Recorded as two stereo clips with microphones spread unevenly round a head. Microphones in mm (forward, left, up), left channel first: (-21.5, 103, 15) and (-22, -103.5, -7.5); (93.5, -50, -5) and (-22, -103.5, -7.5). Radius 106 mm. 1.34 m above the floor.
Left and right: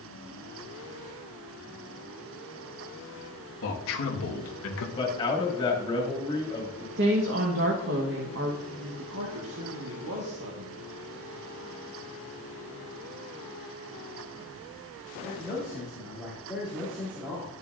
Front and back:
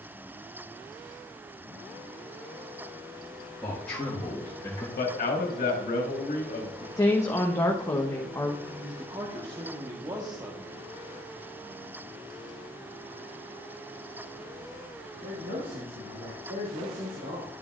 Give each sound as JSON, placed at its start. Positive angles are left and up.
{"t": 3.6, "sound": "a man speaking", "azimuth_deg": 110, "distance_m": 1.7}
{"t": 5.0, "sound": "a man speaking", "azimuth_deg": 20, "distance_m": 1.6}
{"t": 7.0, "sound": "a woman speaking", "azimuth_deg": -45, "distance_m": 1.1}
{"t": 8.7, "sound": "a man speaking", "azimuth_deg": -95, "distance_m": 1.4}
{"t": 15.2, "sound": "a man speaking", "azimuth_deg": -175, "distance_m": 2.5}